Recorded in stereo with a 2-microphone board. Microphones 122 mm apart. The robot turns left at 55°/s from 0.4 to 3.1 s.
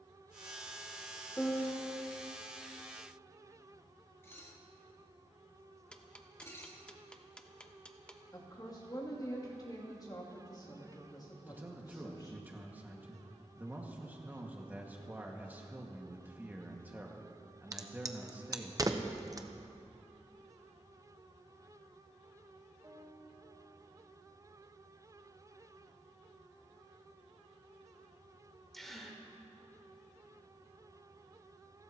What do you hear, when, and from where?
1.4 s a piano: 15° left, 1.8 m; by 1.9 s 15° right, 1.8 m
4.2 s dishes clattering: 20° left (ahead or behind), 1.5 m
5.9 s ticking: 10° left (ahead or behind), 0.8 m
8.3 s a woman speaking: 30° left (ahead or behind), 3 m
11.5 s a man speaking: 15° right (ahead or behind), 1.9 m
17.7 s a crack: 30° right (ahead or behind), 0.8 m
22.8 s a piano: 35° right (ahead or behind), 3 m
28.7 s a gasp: 5° left (ahead or behind), 1.7 m